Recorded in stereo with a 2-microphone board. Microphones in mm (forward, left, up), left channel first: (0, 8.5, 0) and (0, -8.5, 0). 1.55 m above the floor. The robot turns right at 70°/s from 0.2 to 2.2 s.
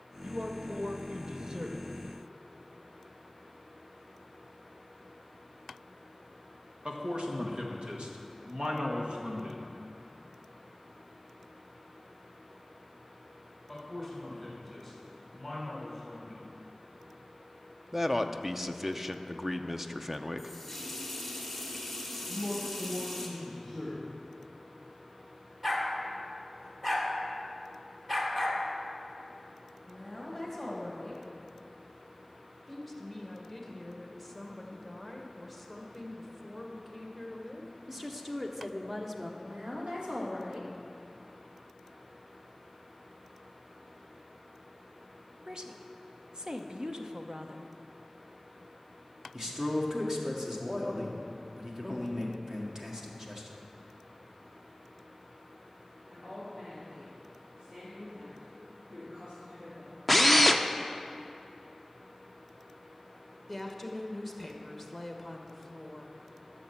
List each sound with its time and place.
0.2 s a man speaking: 135° right, 1.6 m; by 1.9 s 20° right, 1.6 m
6.8 s a man speaking: 80° right, 1.7 m
13.7 s a man speaking: 5° right (ahead or behind), 5 m
17.9 s a man speaking: 15° right (ahead or behind), 0.6 m
20.4 s a running tap: centre (ahead or behind), 2.5 m
22.3 s a man speaking: centre (ahead or behind), 2.5 m
25.6 s a dog barking: 10° right (ahead or behind), 2.0 m
29.9 s a woman speaking: 5° right (ahead or behind), 2 m
32.7 s a woman speaking: 5° right (ahead or behind), 1.5 m
37.9 s a woman speaking: 20° right (ahead or behind), 1.1 m
39.4 s a woman speaking: 65° right (ahead or behind), 3 m
45.5 s a woman speaking: 50° right (ahead or behind), 0.8 m
49.3 s a man speaking: 35° right (ahead or behind), 1.7 m
56.1 s a woman speaking: 65° right (ahead or behind), 3 m
60.1 s a drill: centre (ahead or behind), 0.6 m
63.5 s a woman speaking: 5° right (ahead or behind), 1.3 m